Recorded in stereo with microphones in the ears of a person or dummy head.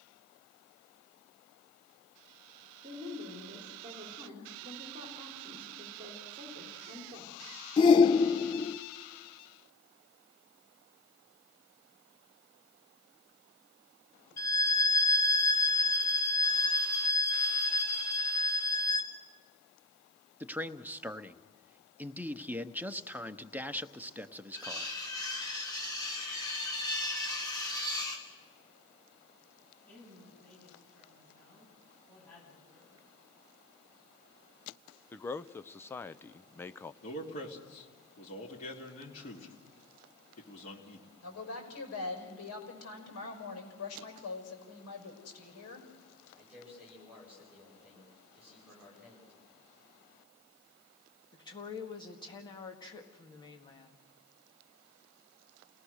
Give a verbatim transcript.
Remembering this every time when he thought actions was both selfish and false. The train was starting. Indeed, he had just time to dash up the steps of his car. The growth of society may call. Your presence was altogether an intrusion. It was unheeded. Now go back to your bed and be up in time tomorrow morning to brush my clothes and clean my boots. Do you hear? I dare say you are, said the old thing, to see Bernard Henry. Victoria was a ten-hour trip from the mainland.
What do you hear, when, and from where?
2.8 s a woman speaking: 30° right (ahead or behind), 3.5 m
7.8 s a shout: 30° left (ahead or behind), 0.6 m
14.4 s a violin: 20° left (ahead or behind), 1.4 m
20.4 s a man speaking: 5° right (ahead or behind), 0.8 m
24.5 s cutlery clinking: 15° left (ahead or behind), 1.8 m
29.9 s a woman speaking: 5° left (ahead or behind), 9.5 m
35.1 s a man speaking: 5° left (ahead or behind), 0.5 m
37.0 s a man speaking: 45° left (ahead or behind), 2.5 m
41.2 s a woman speaking: 85° left, 6 m
46.3 s a man speaking: 10° right (ahead or behind), 9.5 m
51.3 s a woman speaking: 20° left (ahead or behind), 1.8 m